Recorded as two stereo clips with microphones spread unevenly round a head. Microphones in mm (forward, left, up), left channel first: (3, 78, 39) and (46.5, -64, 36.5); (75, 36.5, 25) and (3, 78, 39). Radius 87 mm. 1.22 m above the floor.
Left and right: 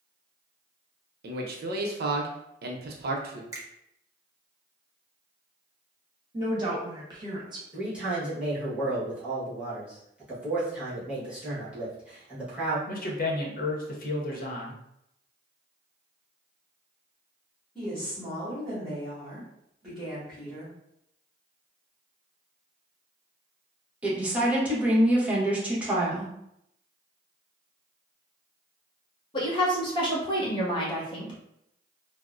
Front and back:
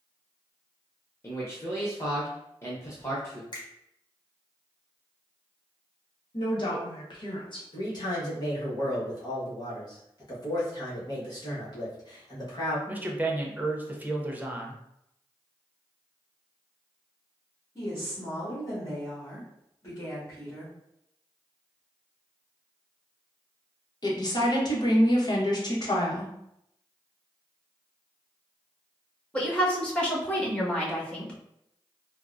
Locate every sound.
1.2 s a man speaking: 95° right, 0.6 m
3.5 s a finger snap: 5° right, 1.0 m
6.3 s a woman speaking: 10° right, 1.1 m
7.7 s a man speaking: 10° left, 1.2 m
12.9 s a man speaking: 80° left, 0.8 m
17.8 s a woman speaking: 15° left, 1.6 m
24.0 s a woman speaking: 10° left, 1.1 m
29.3 s a woman speaking: 50° left, 1.3 m